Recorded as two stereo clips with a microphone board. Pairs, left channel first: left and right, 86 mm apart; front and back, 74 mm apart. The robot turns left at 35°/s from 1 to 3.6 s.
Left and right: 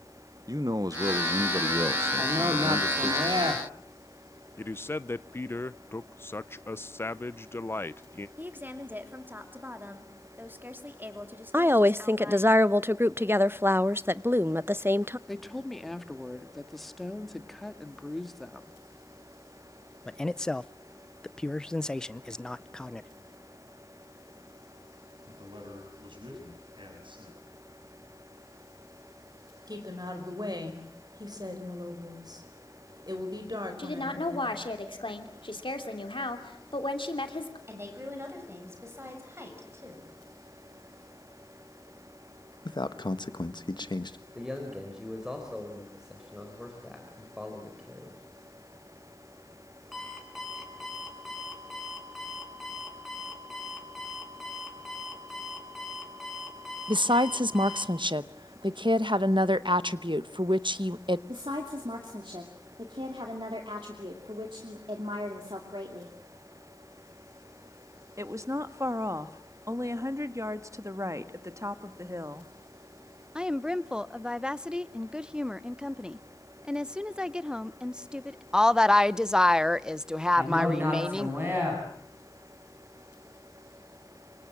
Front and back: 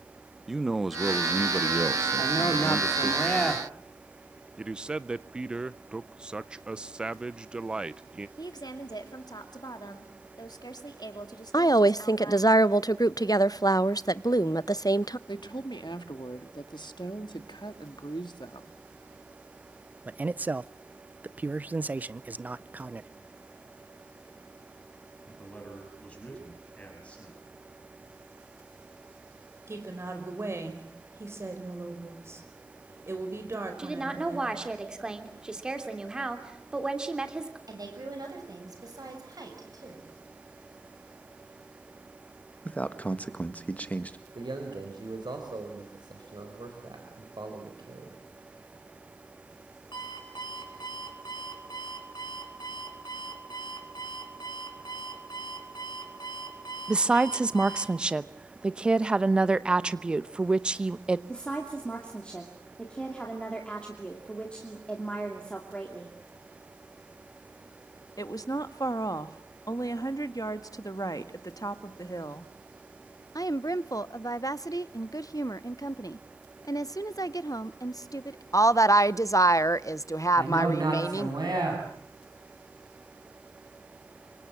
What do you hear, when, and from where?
0.5 s a man speaking: 95° right, 0.7 m; by 3.2 s 170° right, 0.7 m
2.2 s a man speaking: 35° right, 3.5 m; by 3.7 s 85° right, 3.5 m
4.6 s a man speaking: 115° left, 0.6 m
8.4 s a woman speaking: 20° right, 3 m
11.5 s a woman speaking: 30° right, 0.6 m
15.3 s a woman speaking: 5° left, 1.5 m
20.1 s a man speaking: 165° left, 0.6 m
25.3 s a man speaking: 75° right, 6 m
29.7 s a woman speaking: 125° right, 5 m
33.8 s a woman speaking: 100° left, 3 m
37.7 s a woman speaking: 150° right, 7 m
42.6 s a man speaking: 70° left, 1.5 m
44.4 s a man speaking: 170° right, 4.5 m
49.9 s an alarm clock: straight ahead, 5 m
56.9 s a woman speaking: 105° right, 0.9 m
61.3 s a woman speaking: 75° right, 2.5 m
68.2 s a woman speaking: 35° right, 1.4 m
73.3 s a woman speaking: 10° right, 0.8 m
78.5 s a woman speaking: 10° right, 0.6 m
80.4 s a man speaking: 155° right, 9.5 m